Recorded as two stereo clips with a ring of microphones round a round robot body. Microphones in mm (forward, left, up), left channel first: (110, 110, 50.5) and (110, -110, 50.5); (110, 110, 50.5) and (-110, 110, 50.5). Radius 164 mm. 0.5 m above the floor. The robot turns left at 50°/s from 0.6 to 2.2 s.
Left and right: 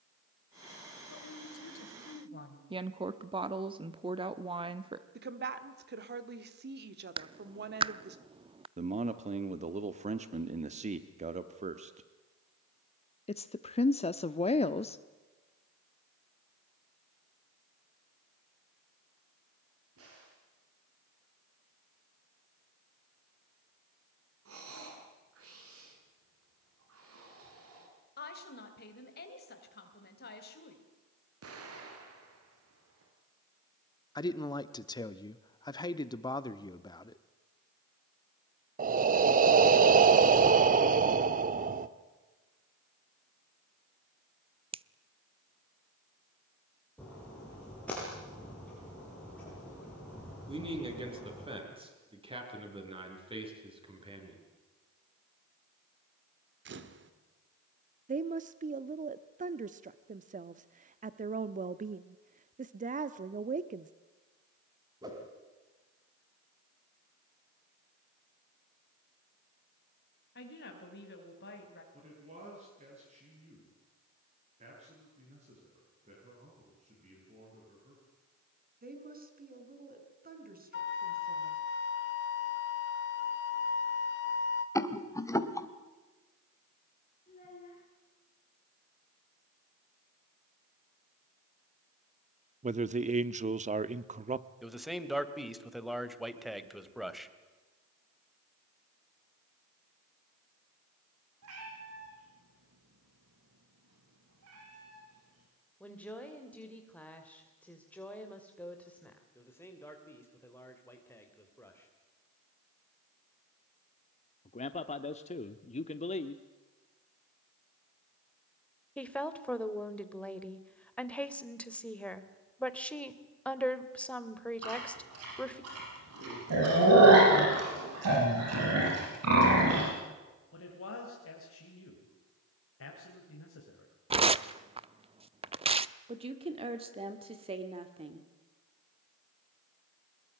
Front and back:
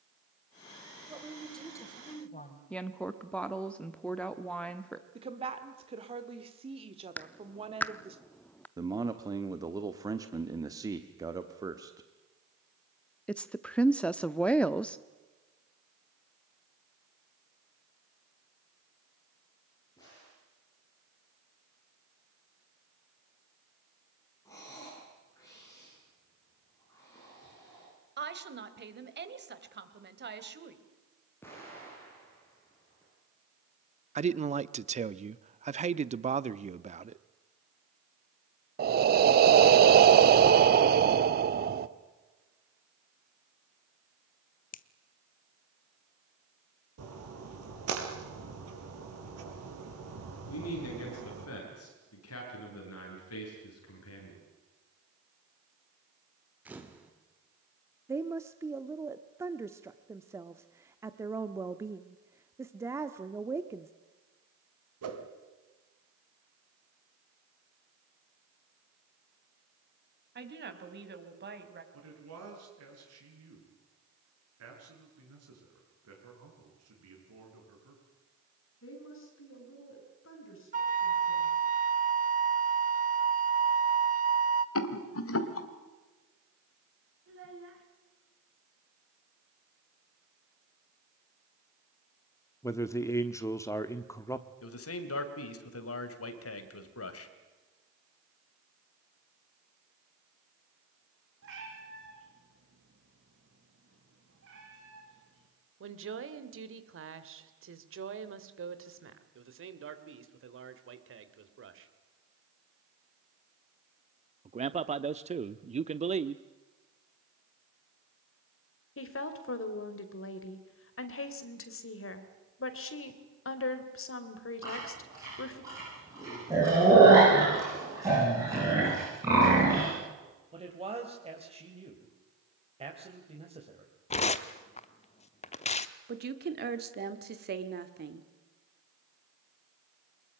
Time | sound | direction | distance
1.1 | a woman speaking | 110° left | 4 m
2.7 | a woman speaking | 75° right | 1.1 m
5.2 | a woman speaking | 120° right | 1.6 m
7.2 | a clap | 70° right | 0.5 m
8.8 | a man speaking | 115° right | 1.0 m
13.3 | a woman speaking | 80° left | 0.8 m
19.9 | a crack | 80° right | 9.5 m
24.4 | breathing | 80° right | 7 m
28.2 | a woman speaking | 145° left | 3 m
31.4 | an explosion | 85° right | 4 m
34.1 | a man speaking | 150° left | 0.7 m
38.8 | breathing | 140° right | 0.8 m
44.7 | a finger snap | 30° right | 0.7 m
47.0 | a splash | 175° left | 5 m
50.5 | a man speaking | 25° right | 8 m
56.6 | a camera shutter | 95° right | 1.8 m
58.1 | a woman speaking | 110° right | 0.8 m
65.0 | a whoosh | 170° right | 2 m
70.3 | a woman speaking | 140° left | 4 m
71.9 | a man speaking | 160° right | 7.5 m
78.8 | a woman speaking | 40° right | 5.5 m
80.7 | a flute | 130° left | 1.5 m
84.8 | a rattle | 15° left | 1.9 m
87.3 | a child speaking | 155° left | 5.5 m
92.6 | a man speaking | 65° right | 1.0 m
94.6 | a man speaking | straight ahead | 2.5 m
101.4 | a cat meowing | 125° right | 4 m
105.8 | a woman speaking | 175° left | 2.5 m
109.3 | a man speaking | 170° left | 2.5 m
114.5 | a man speaking | 135° left | 0.8 m
119.0 | a woman speaking | 5° left | 2.5 m
124.6 | chewing | 100° right | 9 m
130.5 | a man speaking | 120° left | 3.5 m
134.1 | tearing paper | 40° right | 0.9 m
136.1 | a woman speaking | 150° right | 1.5 m